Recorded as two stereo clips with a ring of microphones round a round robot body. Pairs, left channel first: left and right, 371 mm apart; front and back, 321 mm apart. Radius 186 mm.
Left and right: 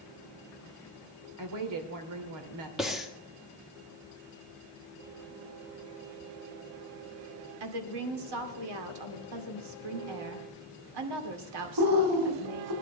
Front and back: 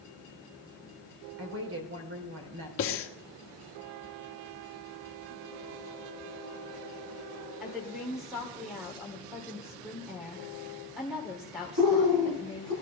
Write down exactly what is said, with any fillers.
I waited wondering what it meant. As it rings softly out on the pleasant spring air, another stout slug has made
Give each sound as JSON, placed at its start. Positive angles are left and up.
{"t": 1.4, "sound": "a woman speaking", "azimuth_deg": -125, "distance_m": 2.5}
{"t": 2.8, "sound": "breathing", "azimuth_deg": 0, "distance_m": 1.4}
{"t": 7.6, "sound": "a woman speaking", "azimuth_deg": -90, "distance_m": 2.5}
{"t": 11.8, "sound": "a bird", "azimuth_deg": -125, "distance_m": 4.0}